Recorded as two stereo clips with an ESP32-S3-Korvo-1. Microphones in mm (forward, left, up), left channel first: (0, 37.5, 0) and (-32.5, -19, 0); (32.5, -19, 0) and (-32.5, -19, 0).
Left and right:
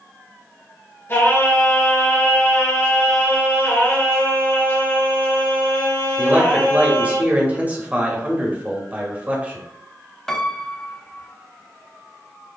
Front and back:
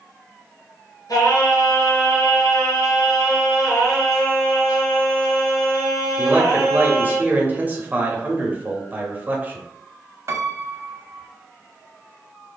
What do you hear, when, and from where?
1.1 s singing: 5° left, 2.5 m
6.2 s a man speaking: 160° right, 1.0 m
10.3 s a piano: 140° left, 0.6 m